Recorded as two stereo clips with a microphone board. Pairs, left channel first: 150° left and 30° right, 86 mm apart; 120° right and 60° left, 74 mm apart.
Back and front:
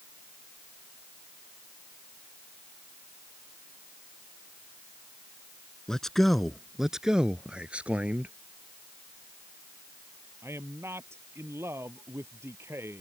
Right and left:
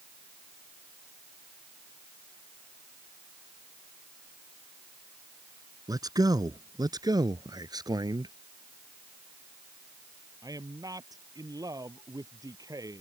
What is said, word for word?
"Let's go, let's go," I exclaimed. I am not in love with decay.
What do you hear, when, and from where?
5.9 s a man speaking: 70° left; by 8.3 s 40° left
10.4 s a man speaking: 30° left